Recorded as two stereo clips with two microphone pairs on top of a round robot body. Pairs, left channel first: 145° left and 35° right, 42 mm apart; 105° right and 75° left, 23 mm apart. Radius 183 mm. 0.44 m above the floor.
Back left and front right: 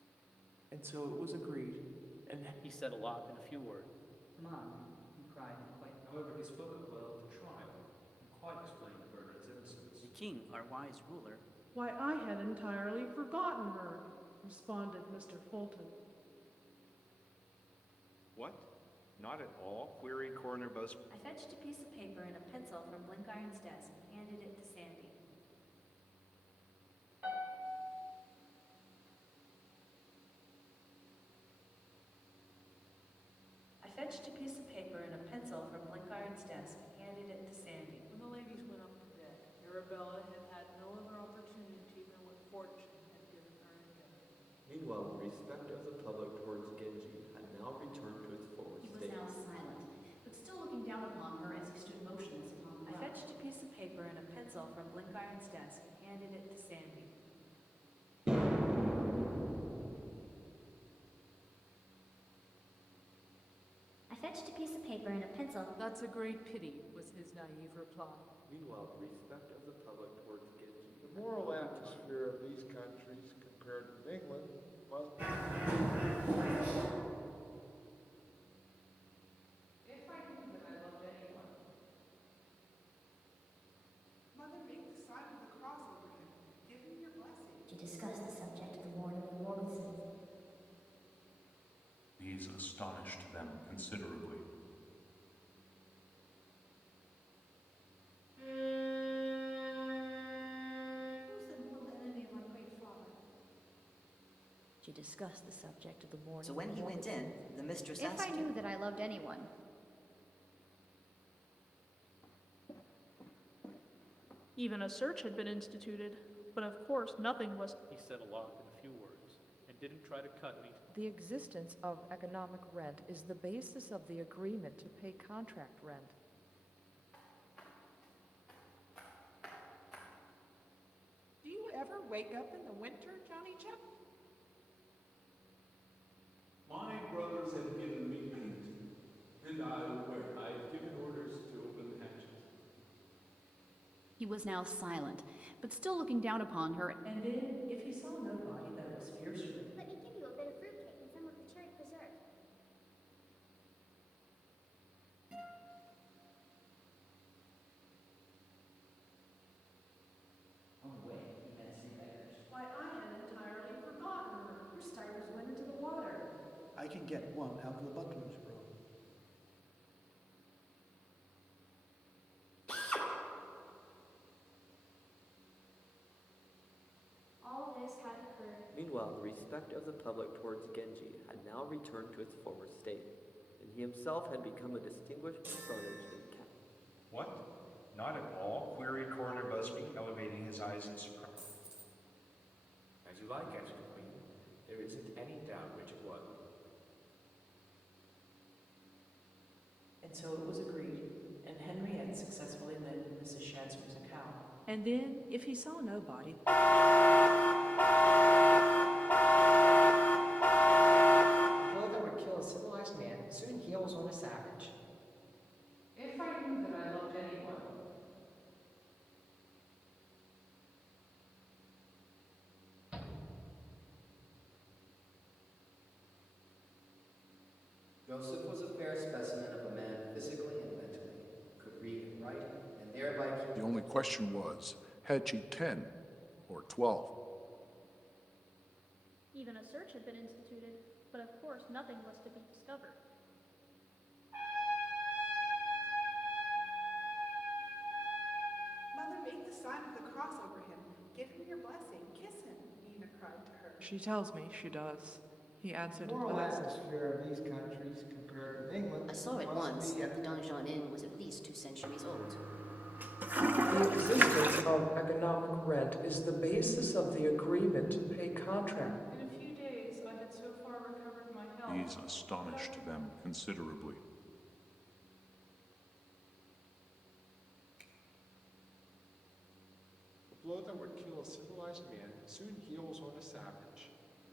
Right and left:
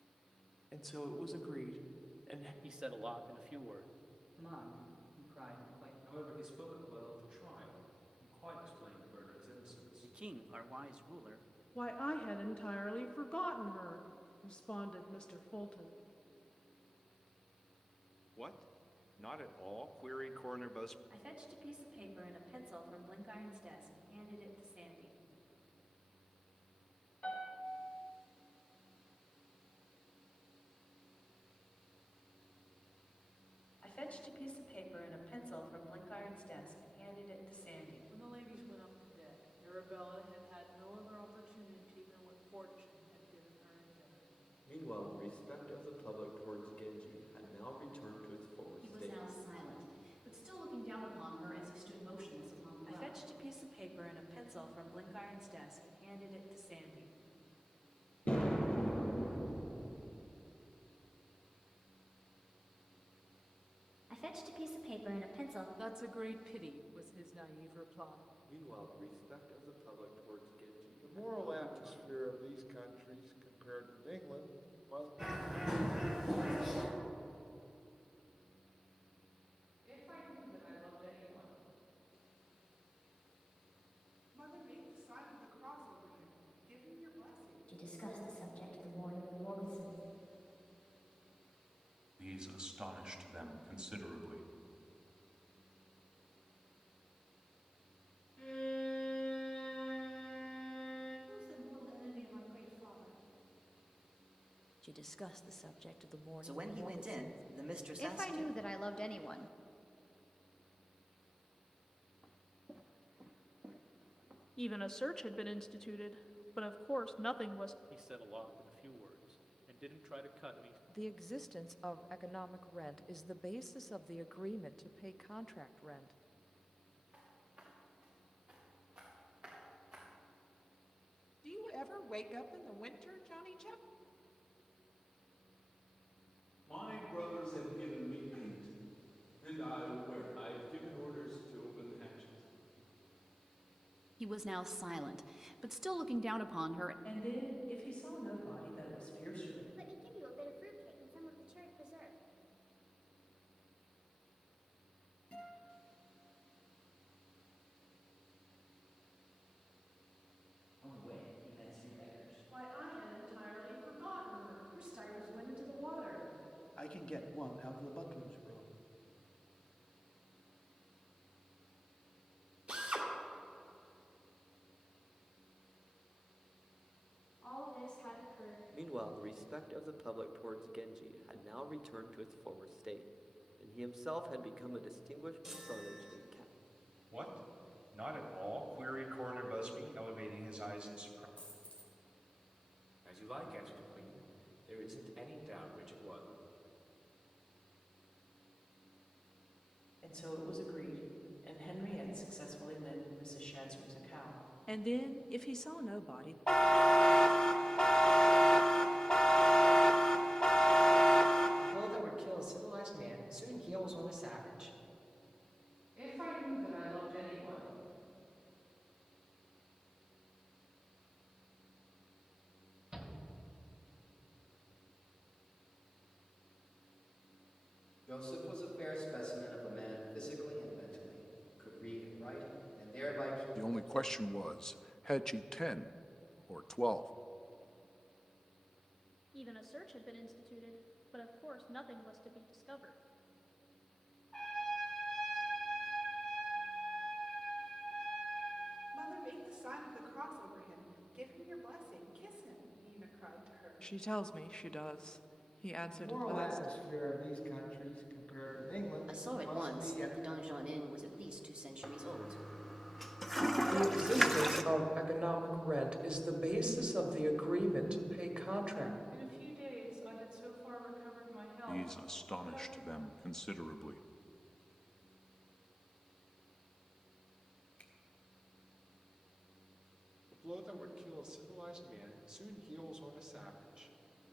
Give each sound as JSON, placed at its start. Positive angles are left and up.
{"t": 0.7, "sound": "a woman speaking", "azimuth_deg": -20, "distance_m": 1.5}
{"t": 2.6, "sound": "a man speaking", "azimuth_deg": 80, "distance_m": 1.3}
{"t": 4.4, "sound": "a man speaking", "azimuth_deg": 30, "distance_m": 3.5}
{"t": 6.0, "sound": "a man speaking", "azimuth_deg": 30, "distance_m": 4.5}
{"t": 10.0, "sound": "a man speaking", "azimuth_deg": 60, "distance_m": 1.0}
{"t": 11.8, "sound": "a woman speaking", "azimuth_deg": -90, "distance_m": 0.9}
{"t": 18.4, "sound": "a man speaking", "azimuth_deg": -175, "distance_m": 0.9}
{"t": 21.1, "sound": "a woman speaking", "azimuth_deg": 60, "distance_m": 2.5}
{"t": 27.2, "sound": "a piano", "azimuth_deg": -80, "distance_m": 2.0}
{"t": 33.8, "sound": "a woman speaking", "azimuth_deg": -105, "distance_m": 2.0}
{"t": 38.1, "sound": "a woman speaking", "azimuth_deg": 80, "distance_m": 2.5}
{"t": 44.7, "sound": "a man speaking", "azimuth_deg": -95, "distance_m": 2.5}
{"t": 48.8, "sound": "a woman speaking", "azimuth_deg": 30, "distance_m": 4.0}
{"t": 52.9, "sound": "a woman speaking", "azimuth_deg": 5, "distance_m": 1.8}
{"t": 58.3, "sound": "an explosion", "azimuth_deg": -100, "distance_m": 4.0}
{"t": 64.1, "sound": "a woman speaking", "azimuth_deg": 40, "distance_m": 1.5}
{"t": 65.8, "sound": "a woman speaking", "azimuth_deg": 65, "distance_m": 1.3}
{"t": 68.5, "sound": "a man speaking", "azimuth_deg": 5, "distance_m": 1.9}
{"t": 71.0, "sound": "a man speaking", "azimuth_deg": 145, "distance_m": 1.4}
{"t": 75.2, "sound": "a bird", "azimuth_deg": 5, "distance_m": 2.5}
{"t": 79.8, "sound": "a woman speaking", "azimuth_deg": 60, "distance_m": 4.0}
{"t": 84.3, "sound": "a woman speaking", "azimuth_deg": 60, "distance_m": 4.0}
{"t": 87.7, "sound": "a woman speaking", "azimuth_deg": -80, "distance_m": 4.5}
{"t": 92.2, "sound": "a man speaking", "azimuth_deg": 115, "distance_m": 1.9}
{"t": 98.4, "sound": "a violin", "azimuth_deg": -60, "distance_m": 2.5}
{"t": 101.3, "sound": "a woman speaking", "azimuth_deg": 60, "distance_m": 4.5}
{"t": 104.8, "sound": "a woman speaking", "azimuth_deg": -45, "distance_m": 0.9}
{"t": 106.4, "sound": "a man speaking", "azimuth_deg": 75, "distance_m": 1.5}
{"t": 108.0, "sound": "a woman speaking", "azimuth_deg": -75, "distance_m": 0.9}
{"t": 112.2, "sound": "footsteps", "azimuth_deg": -160, "distance_m": 0.6}
{"t": 114.6, "sound": "a woman speaking", "azimuth_deg": -150, "distance_m": 0.8}
{"t": 117.9, "sound": "a man speaking", "azimuth_deg": 30, "distance_m": 1.1}
{"t": 120.9, "sound": "a woman speaking", "azimuth_deg": -30, "distance_m": 0.7}
{"t": 127.1, "sound": "footsteps", "azimuth_deg": 65, "distance_m": 5.0}
{"t": 131.4, "sound": "a woman speaking", "azimuth_deg": -55, "distance_m": 1.0}
{"t": 136.7, "sound": "a man speaking", "azimuth_deg": -65, "distance_m": 3.0}
{"t": 140.4, "sound": "a man speaking", "azimuth_deg": -30, "distance_m": 2.5}
{"t": 144.2, "sound": "a woman speaking", "azimuth_deg": 15, "distance_m": 0.8}
{"t": 147.0, "sound": "a woman speaking", "azimuth_deg": -90, "distance_m": 4.0}
{"t": 149.8, "sound": "a woman speaking", "azimuth_deg": 80, "distance_m": 2.0}
{"t": 155.3, "sound": "a guitar", "azimuth_deg": -105, "distance_m": 4.0}
{"t": 160.8, "sound": "a man speaking", "azimuth_deg": -20, "distance_m": 3.5}
{"t": 162.5, "sound": "a woman speaking", "azimuth_deg": 60, "distance_m": 4.0}
{"t": 164.7, "sound": "a woman speaking", "azimuth_deg": 55, "distance_m": 5.5}
{"t": 166.8, "sound": "a man speaking", "azimuth_deg": -130, "distance_m": 1.6}
{"t": 172.7, "sound": "a drill", "azimuth_deg": 85, "distance_m": 2.5}
{"t": 177.4, "sound": "a woman speaking", "azimuth_deg": -120, "distance_m": 1.9}
{"t": 178.7, "sound": "a man speaking", "azimuth_deg": 135, "distance_m": 1.1}
{"t": 185.4, "sound": "a chime", "azimuth_deg": 5, "distance_m": 0.8}
{"t": 187.1, "sound": "a man speaking", "azimuth_deg": 100, "distance_m": 2.5}
{"t": 191.4, "sound": "a dropped coin", "azimuth_deg": -95, "distance_m": 2.5}
{"t": 193.1, "sound": "a man speaking", "azimuth_deg": 5, "distance_m": 2.5}
{"t": 200.0, "sound": "a woman speaking", "azimuth_deg": -60, "distance_m": 3.5}
{"t": 204.7, "sound": "a woman speaking", "azimuth_deg": -70, "distance_m": 0.9}
{"t": 206.5, "sound": "a buzzer", "azimuth_deg": -160, "distance_m": 0.7}
{"t": 211.6, "sound": "a man speaking", "azimuth_deg": 25, "distance_m": 2.5}
{"t": 216.0, "sound": "a woman speaking", "azimuth_deg": 60, "distance_m": 4.0}
{"t": 222.9, "sound": "a shout", "azimuth_deg": 30, "distance_m": 4.5}
{"t": 228.1, "sound": "a man speaking", "azimuth_deg": -60, "distance_m": 4.5}
{"t": 233.6, "sound": "a man speaking", "azimuth_deg": -140, "distance_m": 0.7}
{"t": 239.3, "sound": "a woman speaking", "azimuth_deg": -25, "distance_m": 0.9}
{"t": 244.3, "sound": "a trumpet", "azimuth_deg": -25, "distance_m": 3.5}
{"t": 248.9, "sound": "a woman speaking", "azimuth_deg": 60, "distance_m": 3.0}
{"t": 253.8, "sound": "a woman speaking", "azimuth_deg": -85, "distance_m": 0.8}
{"t": 255.9, "sound": "a man speaking", "azimuth_deg": -100, "distance_m": 3.0}
{"t": 259.1, "sound": "a woman speaking", "azimuth_deg": 65, "distance_m": 1.7}
{"t": 261.8, "sound": "a toilet flushing", "azimuth_deg": -20, "distance_m": 0.9}
{"t": 263.6, "sound": "a woman speaking", "azimuth_deg": 105, "distance_m": 1.9}
{"t": 269.1, "sound": "a woman speaking", "azimuth_deg": 65, "distance_m": 4.0}
{"t": 271.7, "sound": "a man speaking", "azimuth_deg": -140, "distance_m": 0.8}
{"t": 277.8, "sound": "a finger snap", "azimuth_deg": -95, "distance_m": 1.8}
{"t": 280.3, "sound": "a man speaking", "azimuth_deg": 35, "distance_m": 1.8}